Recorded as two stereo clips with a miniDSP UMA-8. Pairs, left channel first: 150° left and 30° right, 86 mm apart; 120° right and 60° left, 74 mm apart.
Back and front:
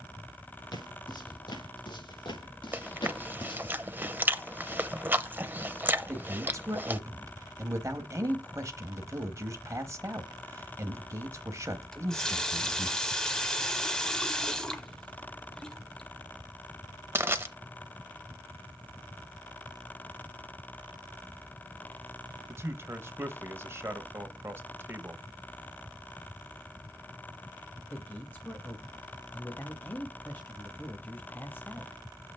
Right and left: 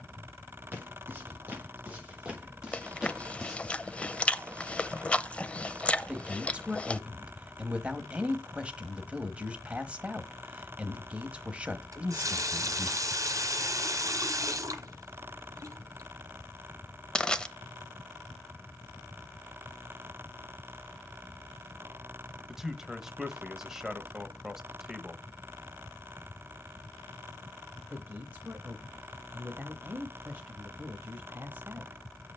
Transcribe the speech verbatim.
The gates were opened, and without any question the villagers passed out, and the gates were shut instantly. The two turned swiftly as a shadow fell across the table. The gates were opened, and without any question the villagers passed out,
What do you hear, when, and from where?
0.7 s footsteps: 120° left, 5 m; by 3.7 s 155° left, 3.5 m
2.7 s chewing: 70° right, 0.6 m
6.0 s a man speaking: 5° right, 1.2 m
11.9 s a running tap: 70° left, 1.1 m
17.1 s crushing: 55° right, 0.8 m
22.5 s a man speaking: 15° right, 1.0 m
27.8 s a man speaking: 100° left, 1.1 m